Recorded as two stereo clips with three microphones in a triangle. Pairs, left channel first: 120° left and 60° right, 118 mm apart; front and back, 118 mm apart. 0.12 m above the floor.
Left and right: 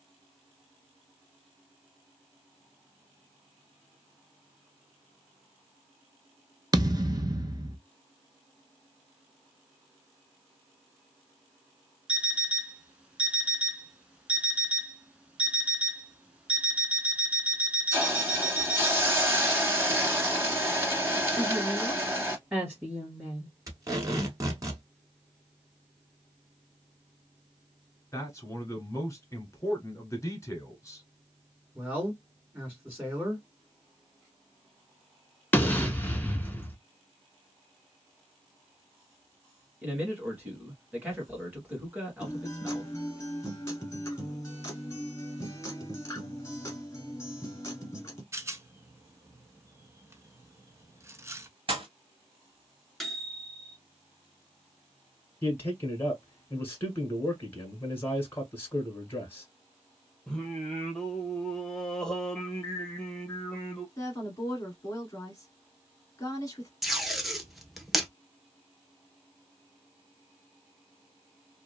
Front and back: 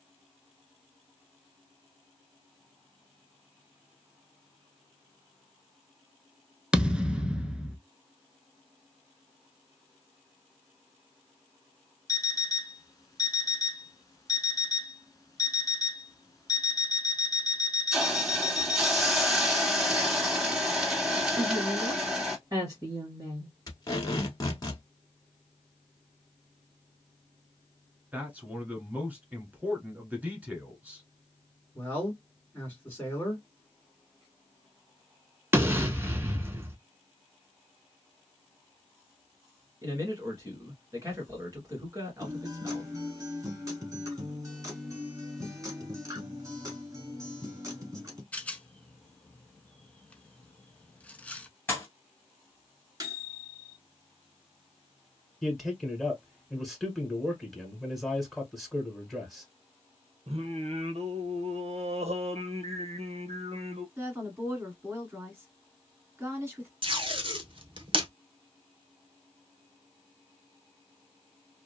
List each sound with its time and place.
6.7 s a thud: 100° right, 0.6 m
12.1 s an alarm clock: 10° left, 0.5 m
17.9 s a hiss: 100° right, 1.9 m
21.4 s a woman speaking: 135° right, 2.0 m
23.7 s tape being pulled: 25° right, 1.2 m
28.1 s a man speaking: 125° left, 1.1 m
31.8 s a man speaking: 25° right, 1.7 m
35.5 s an explosion: 160° left, 0.6 m
39.8 s a man speaking: 130° right, 1.6 m
42.2 s a guitar: 155° left, 1.2 m
48.3 s a rattle: 55° right, 0.6 m
51.7 s a pop: 65° right, 1.5 m
53.0 s a microwave: 150° right, 1.0 m
55.4 s a man speaking: 80° left, 1.3 m
60.3 s singing: 155° right, 0.8 m
64.0 s a woman speaking: 140° left, 1.3 m
66.8 s tape being pulled: 150° right, 0.8 m